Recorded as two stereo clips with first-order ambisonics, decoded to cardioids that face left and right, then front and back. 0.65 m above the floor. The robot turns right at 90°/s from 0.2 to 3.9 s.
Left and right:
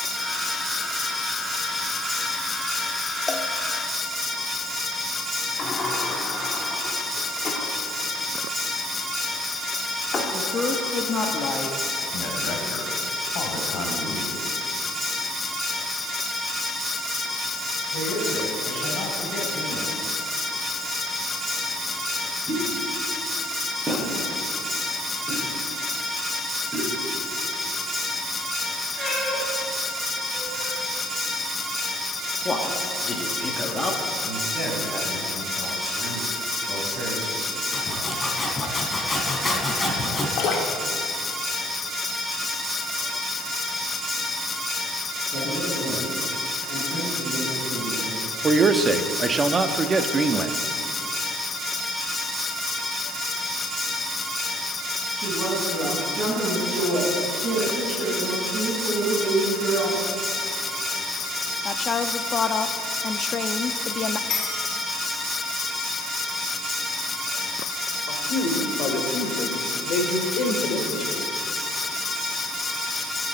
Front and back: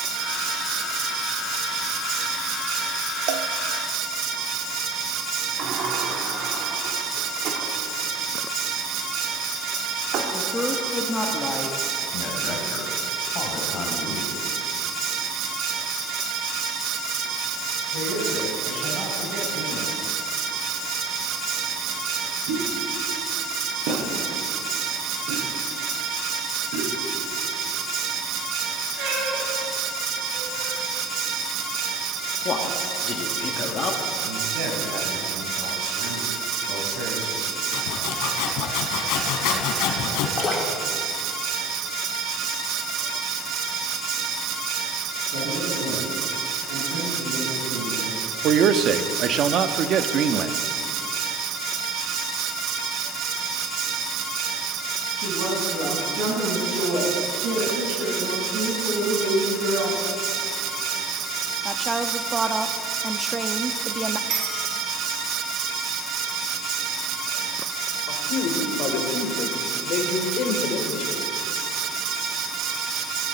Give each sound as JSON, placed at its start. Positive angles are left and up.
{"t": 3.3, "sound": "a cowbell", "azimuth_deg": 170, "distance_m": 0.7}
{"t": 5.6, "sound": "a sliding door", "azimuth_deg": 150, "distance_m": 1.6}
{"t": 10.3, "sound": "a woman speaking", "azimuth_deg": 90, "distance_m": 1.1}
{"t": 12.1, "sound": "a man speaking", "azimuth_deg": 55, "distance_m": 4.0}
{"t": 17.9, "sound": "a man speaking", "azimuth_deg": 130, "distance_m": 5.5}
{"t": 22.5, "sound": "a pop", "azimuth_deg": -175, "distance_m": 6.5}
{"t": 29.0, "sound": "a cat meowing", "azimuth_deg": 165, "distance_m": 5.0}
{"t": 32.5, "sound": "a man speaking", "azimuth_deg": 30, "distance_m": 1.3}
{"t": 34.2, "sound": "a man speaking", "azimuth_deg": -175, "distance_m": 3.5}
{"t": 37.7, "sound": "sawing", "azimuth_deg": 15, "distance_m": 1.8}
{"t": 40.4, "sound": "dripping", "azimuth_deg": 65, "distance_m": 2.0}
{"t": 45.3, "sound": "a man speaking", "azimuth_deg": 170, "distance_m": 6.5}
{"t": 48.4, "sound": "a man speaking", "azimuth_deg": -155, "distance_m": 0.6}
{"t": 55.2, "sound": "a woman speaking", "azimuth_deg": -155, "distance_m": 5.5}
{"t": 61.6, "sound": "a woman speaking", "azimuth_deg": 120, "distance_m": 0.6}
{"t": 64.3, "sound": "a bell", "azimuth_deg": 140, "distance_m": 3.0}
{"t": 68.1, "sound": "a man speaking", "azimuth_deg": 45, "distance_m": 2.0}